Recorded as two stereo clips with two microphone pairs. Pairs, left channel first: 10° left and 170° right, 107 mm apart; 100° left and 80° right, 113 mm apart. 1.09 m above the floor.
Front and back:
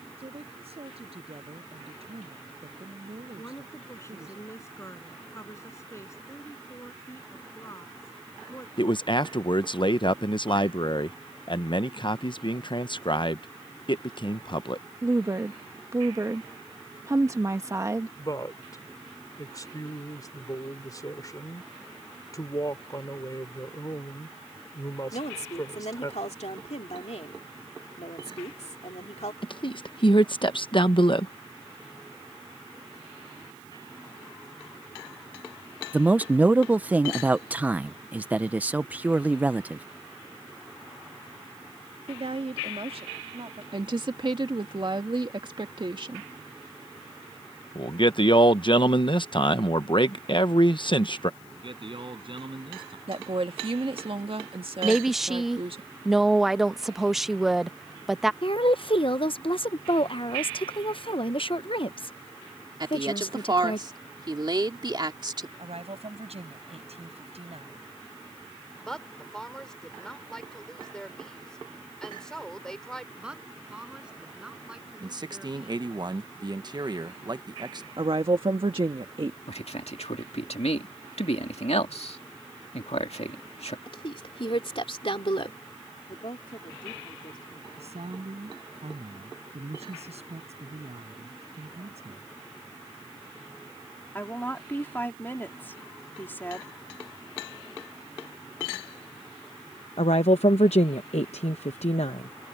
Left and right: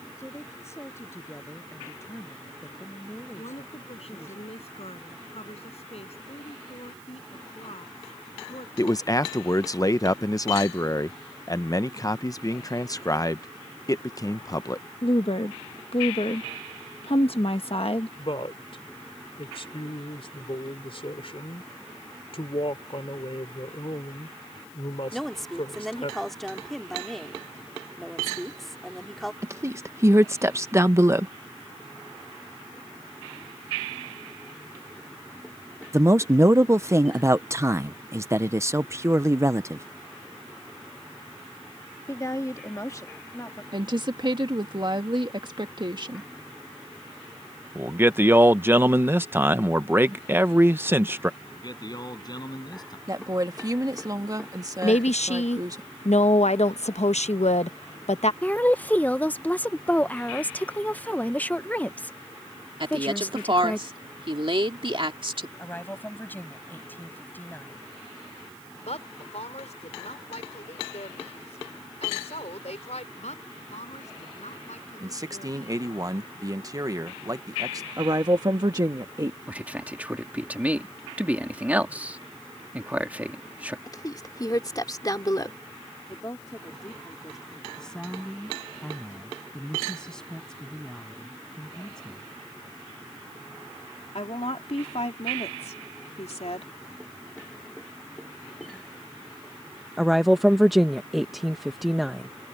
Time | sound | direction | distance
0.2 | a woman speaking | 165° left | ?
3.4 | a woman speaking | 75° left | ?
8.8 | a man speaking | 45° left | ?
15.0 | a woman speaking | 130° left | ?
18.2 | a woman speaking | 65° left | ?
25.1 | a woman speaking | 10° left | ?
29.4 | a woman speaking | 20° right | ?
35.9 | a man speaking | 105° right | ?
42.1 | a woman speaking | 160° left | ?
43.7 | a woman speaking | 125° right | ?
47.8 | a man speaking | 15° right | ?
51.4 | a man speaking | 150° left | ?
53.1 | a woman speaking | 135° right | ?
54.8 | a woman speaking | 100° left | ?
58.4 | a woman speaking | 25° left | ?
62.8 | a woman speaking | 120° right | ?
65.6 | a woman speaking | 175° left | ?
68.8 | a woman speaking | 95° left | ?
73.2 | a woman speaking | 110° left | ?
75.0 | a man speaking | 130° right | ?
78.0 | a woman speaking | 130° right | ?
79.5 | a man speaking | 5° right | ?
83.9 | a woman speaking | 45° left | ?
86.1 | a woman speaking | 45° left | ?
87.8 | a man speaking | 175° right | ?
94.2 | a woman speaking | 80° left | ?
100.0 | a woman speaking | 5° left | ?